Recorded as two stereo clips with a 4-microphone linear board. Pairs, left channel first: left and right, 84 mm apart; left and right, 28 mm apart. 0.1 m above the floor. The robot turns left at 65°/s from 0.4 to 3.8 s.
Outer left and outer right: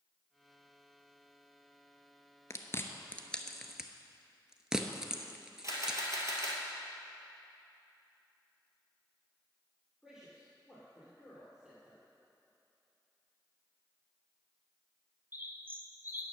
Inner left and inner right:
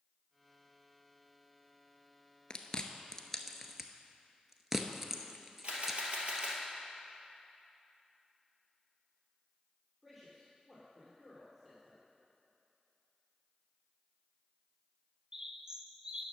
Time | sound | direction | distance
2.5 | chewing | 40° left (ahead or behind) | 0.7 m
5.6 | a camera shutter | 40° right (ahead or behind) | 2 m
10.0 | a man speaking | 10° right (ahead or behind) | 2 m
15.3 | a bird | 25° right (ahead or behind) | 1.0 m